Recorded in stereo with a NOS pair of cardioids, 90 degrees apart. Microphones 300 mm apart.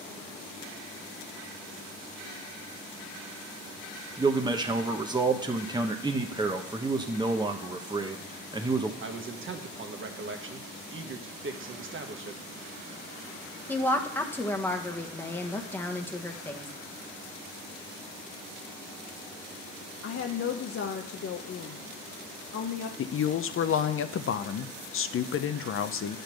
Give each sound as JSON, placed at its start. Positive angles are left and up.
{"t": 4.2, "sound": "a man speaking", "azimuth_deg": -15, "distance_m": 1.1}
{"t": 9.0, "sound": "a man speaking", "azimuth_deg": -45, "distance_m": 1.5}
{"t": 13.7, "sound": "a woman speaking", "azimuth_deg": 5, "distance_m": 1.3}
{"t": 20.0, "sound": "a woman speaking", "azimuth_deg": 50, "distance_m": 0.9}
{"t": 23.0, "sound": "a woman speaking", "azimuth_deg": 45, "distance_m": 0.8}